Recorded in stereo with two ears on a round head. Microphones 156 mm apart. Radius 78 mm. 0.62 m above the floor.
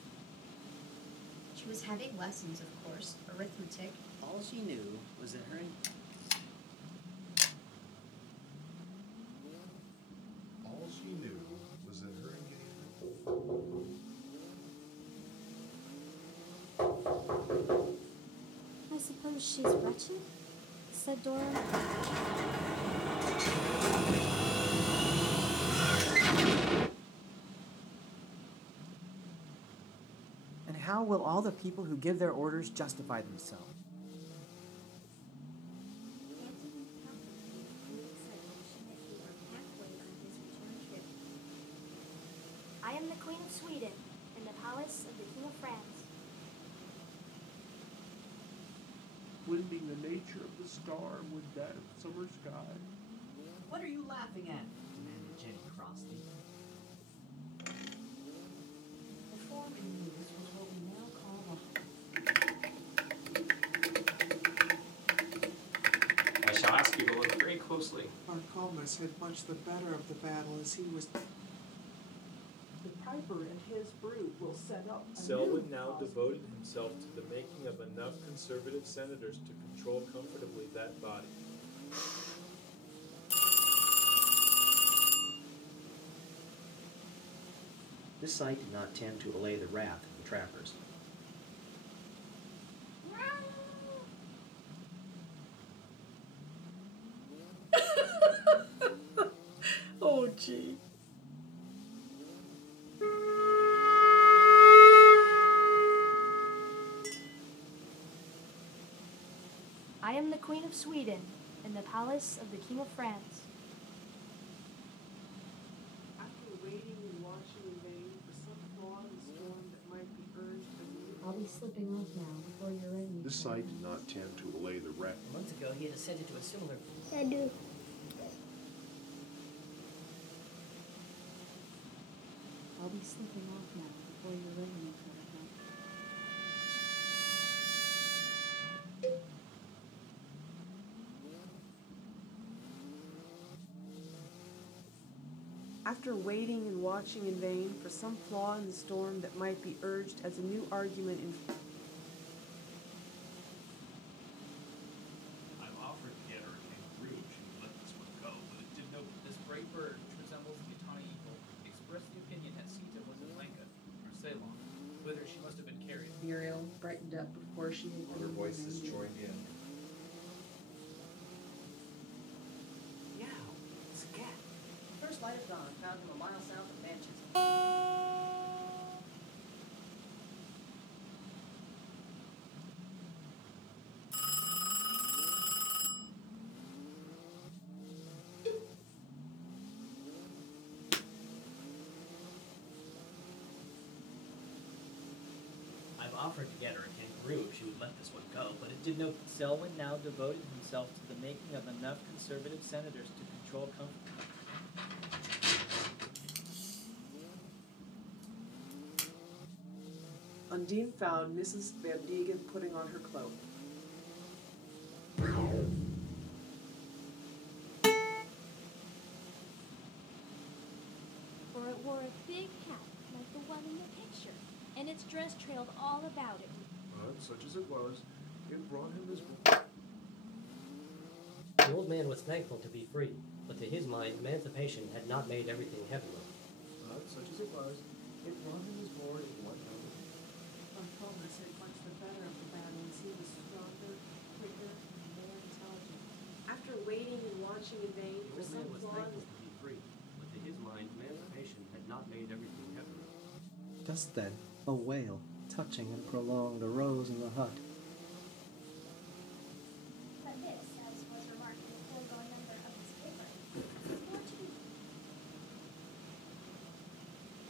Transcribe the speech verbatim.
She was having lessons, of course, arithmetic. All she knew was that her... All she knew was that her engagement... I suppose she's wretched, said Dora. And how will all the people who give their orders justify themselves? I am the Queen of Sweden, in the palace of the King of France. Wind being the nature of the star would that of summer sky. What are you laughing at? Demanded Jenny crossly. The form in use was what we now call the... I shall ask you to look very closely. Arcomas had much the better of the battle as he was... The piper and his brood will set up a Selwyn now devoted himself to the making of enough conservative senators to control comfortably that body. This sight did not tend to allay the wrath of the trappers. Oh, gee. I am the Queen of Sweden, in the palace of the King of France. After waiting and watching in vain for some flaw in the storm that might be urged anew. I'll be slipping off now before you're ready. This sight did not tend to allay the wrath. A month ago, he had assented to a similar... I do. I'll be slipping off now before you're ready. After waiting and watching in vain for some flaw in the storm that might be urged as a new argument in... I've offered to get her a kangaroo if she would let this one go, but it did no... This great bird, which resembles the tawny eagle, expressed the opinion that Sita was in Lanka, or Ceylon, whither she must have been carried. Muriel brightened up before she had... Other voices joined in. Light of dawn found him a mile south of Manchester. I've offered to get her a kangaroo if she would let this one go, but it did no... Selwyn now devoted himself to the making of enough conservative senators to control comfort. Undine found Missus Van Degen putting on her cloak. For it wore a big hat like the one in the picture, and its dress trailed all about it. But, such as it was, it brought him his book. The old man was thankful to be free, but to his mind, emancipation had not made everything heavenly. But, such as it was, it brought him his board in one hour. Arcomas had much the better of the battle as he was stronger, quicker, and more intelligent. After waiting and watching in vain for some flaw... The old man was thankful to be free, but to his mind, emancipation had not made everything heavenly. Just then, a wail, touching and prolonged, arose in the hut. But this, as was remarked in the foregoing number of this paper, is more to be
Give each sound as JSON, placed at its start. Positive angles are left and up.
{"t": 1.6, "sound": "a woman speaking", "side_deg": 0, "distance_m": 3.5}
{"t": 4.2, "sound": "a man speaking", "side_deg": -50, "distance_m": 0.9}
{"t": 5.8, "sound": "a camera shutter", "side_deg": 65, "distance_m": 0.8}
{"t": 10.6, "sound": "a man speaking", "side_deg": -20, "distance_m": 3.0}
{"t": 13.0, "sound": "knocking", "side_deg": 10, "distance_m": 2.5}
{"t": 18.9, "sound": "a woman speaking", "side_deg": -25, "distance_m": 1.1}
{"t": 21.4, "sound": "an explosion", "side_deg": 0, "distance_m": 0.8}
{"t": 30.7, "sound": "a man speaking", "side_deg": -15, "distance_m": 0.6}
{"t": 36.4, "sound": "a woman speaking", "side_deg": 15, "distance_m": 3.0}
{"t": 42.8, "sound": "a woman speaking", "side_deg": -10, "distance_m": 1.6}
{"t": 49.5, "sound": "a man speaking", "side_deg": -20, "distance_m": 1.2}
{"t": 53.7, "sound": "a man speaking", "side_deg": -5, "distance_m": 4.5}
{"t": 57.6, "sound": "a squeak", "side_deg": 55, "distance_m": 2.5}
{"t": 59.3, "sound": "a woman speaking", "side_deg": 15, "distance_m": 4.0}
{"t": 61.8, "sound": "typing on a keyboard", "side_deg": -55, "distance_m": 0.6}
{"t": 66.4, "sound": "a man speaking", "side_deg": 25, "distance_m": 5.0}
{"t": 68.3, "sound": "a woman speaking", "side_deg": -30, "distance_m": 1.8}
{"t": 71.2, "sound": "a snare drum", "side_deg": 15, "distance_m": 0.6}
{"t": 72.8, "sound": "a woman speaking", "side_deg": 30, "distance_m": 1.6}
{"t": 75.2, "sound": "a man speaking", "side_deg": 20, "distance_m": 1.6}
{"t": 81.9, "sound": "breathing", "side_deg": 10, "distance_m": 2.0}
{"t": 83.3, "sound": "a phone ringing", "side_deg": 35, "distance_m": 1.0}
{"t": 88.2, "sound": "a man speaking", "side_deg": -30, "distance_m": 1.4}
{"t": 93.0, "sound": "a cat meowing", "side_deg": 70, "distance_m": 1.7}
{"t": 97.7, "sound": "a giggle", "side_deg": -30, "distance_m": 1.2}
{"t": 103.0, "sound": "a flute", "side_deg": 75, "distance_m": 0.6}
{"t": 107.0, "sound": "a clink", "side_deg": 5, "distance_m": 2.5}
{"t": 110.0, "sound": "a woman speaking", "side_deg": -5, "distance_m": 0.8}
{"t": 116.2, "sound": "a woman speaking", "side_deg": 25, "distance_m": 5.5}
{"t": 121.2, "sound": "a woman speaking", "side_deg": -10, "distance_m": 3.0}
{"t": 123.2, "sound": "a man speaking", "side_deg": -35, "distance_m": 1.0}
{"t": 125.2, "sound": "a man speaking", "side_deg": 45, "distance_m": 2.0}
{"t": 126.9, "sound": "a child speaking", "side_deg": 45, "distance_m": 0.7}
{"t": 132.8, "sound": "a woman speaking", "side_deg": -40, "distance_m": 0.8}
{"t": 135.6, "sound": "a trumpet", "side_deg": -35, "distance_m": 1.4}
{"t": 139.0, "sound": "a cowbell", "side_deg": 45, "distance_m": 1.3}
{"t": 145.8, "sound": "a woman speaking", "side_deg": 15, "distance_m": 0.7}
{"t": 151.5, "sound": "a snare drum", "side_deg": -20, "distance_m": 0.7}
{"t": 155.6, "sound": "a man speaking", "side_deg": 15, "distance_m": 4.0}
{"t": 159.2, "sound": "a man speaking", "side_deg": 40, "distance_m": 3.0}
{"t": 166.2, "sound": "a woman speaking", "side_deg": -5, "distance_m": 1.5}
{"t": 168.1, "sound": "a man speaking", "side_deg": 60, "distance_m": 2.0}
{"t": 173.1, "sound": "a man speaking", "side_deg": -10, "distance_m": 1.8}
{"t": 174.9, "sound": "a man speaking", "side_deg": 30, "distance_m": 4.5}
{"t": 177.3, "sound": "a guitar", "side_deg": -35, "distance_m": 1.0}
{"t": 184.1, "sound": "a phone ringing", "side_deg": 0, "distance_m": 4.0}
{"t": 188.4, "sound": "a cowbell", "side_deg": 40, "distance_m": 4.0}
{"t": 190.9, "sound": "breaking glass", "side_deg": 35, "distance_m": 1.4}
{"t": 196.0, "sound": "a man speaking", "side_deg": 30, "distance_m": 1.9}
{"t": 199.3, "sound": "a man speaking", "side_deg": 10, "distance_m": 1.3}
{"t": 204.1, "sound": "tearing paper", "side_deg": 35, "distance_m": 3.5}
{"t": 206.2, "sound": "tape being pulled", "side_deg": 0, "distance_m": 2.5}
{"t": 210.5, "sound": "a woman speaking", "side_deg": -20, "distance_m": 1.5}
{"t": 215.2, "sound": "an explosion", "side_deg": 55, "distance_m": 1.8}
{"t": 217.8, "sound": "a guitar", "side_deg": 5, "distance_m": 1.3}
{"t": 221.5, "sound": "a woman speaking", "side_deg": 30, "distance_m": 0.7}
{"t": 226.9, "sound": "a man speaking", "side_deg": 70, "distance_m": 2.0}
{"t": 229.4, "sound": "a clap", "side_deg": 40, "distance_m": 0.8}
{"t": 231.6, "sound": "a man speaking", "side_deg": 40, "distance_m": 1.9}
{"t": 236.8, "sound": "a man speaking", "side_deg": 35, "distance_m": 3.0}
{"t": 240.7, "sound": "a woman speaking", "side_deg": 20, "distance_m": 3.0}
{"t": 246.5, "sound": "a woman speaking", "side_deg": 55, "distance_m": 2.5}
{"t": 248.2, "sound": "a man speaking", "side_deg": -5, "distance_m": 4.5}
{"t": 253.8, "sound": "a man speaking", "side_deg": -30, "distance_m": 0.6}
{"t": 260.2, "sound": "a woman speaking", "side_deg": 30, "distance_m": 4.5}
{"t": 263.5, "sound": "crumpling", "side_deg": 65, "distance_m": 2.0}